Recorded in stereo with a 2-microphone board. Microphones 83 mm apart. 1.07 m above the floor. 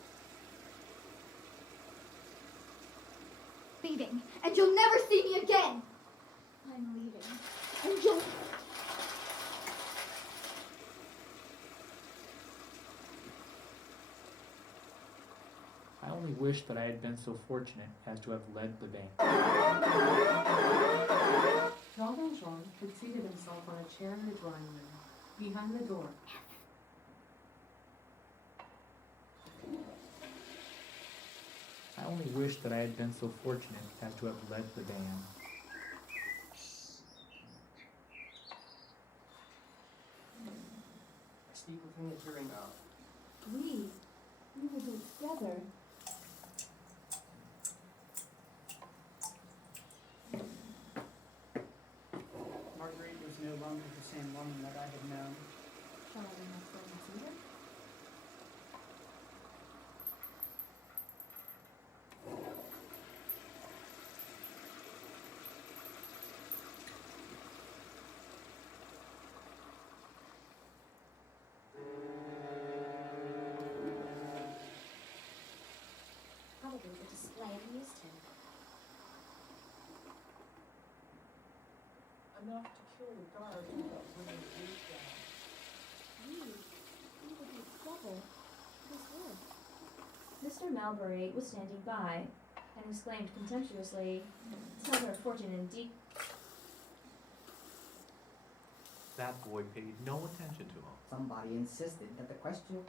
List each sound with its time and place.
3.8 s a shout: 20° right (ahead or behind), 0.5 m; by 8.2 s 75° left (ahead or behind), 2.5 m
7.2 s crumpling: 55° left (ahead or behind), 1.4 m
9.7 s tapping: 15° left (ahead or behind), 1.1 m
16.0 s a man speaking: 65° right (ahead or behind), 0.6 m
19.2 s an alarm: 55° left (ahead or behind), 1.5 m
22.0 s a woman speaking: 45° left (ahead or behind), 1.1 m
26.3 s whispering: 15° left (ahead or behind), 0.7 m
32.0 s a man speaking: 45° left (ahead or behind), 0.6 m
35.4 s a bird: centre (ahead or behind), 1.5 m
41.5 s a man speaking: 50° left (ahead or behind), 2 m
43.5 s a woman speaking: 65° left (ahead or behind), 1.2 m
46.1 s dripping: 5° right (ahead or behind), 1.3 m
50.3 s footsteps: 20° left (ahead or behind), 1.1 m; by 52.3 s 10° left (ahead or behind), 1.2 m
52.7 s a man speaking: 25° left (ahead or behind), 0.8 m
56.1 s a woman speaking: 65° left (ahead or behind), 1.2 m
60.0 s a rattle: 25° left (ahead or behind), 0.9 m
66.9 s a camera shutter: 35° left (ahead or behind), 2.5 m
71.7 s a violin: 40° left (ahead or behind), 2.5 m
76.6 s a woman speaking: 55° left (ahead or behind), 2.0 m
82.3 s a woman speaking: 80° left, 2.5 m
86.2 s a woman speaking: 20° right (ahead or behind), 0.6 m
90.4 s a woman speaking: 80° left, 1.7 m
94.8 s crushing: 60° left (ahead or behind), 2.5 m
99.2 s a man speaking: 10° right (ahead or behind), 0.8 m
101.1 s a man speaking: 55° left (ahead or behind), 0.6 m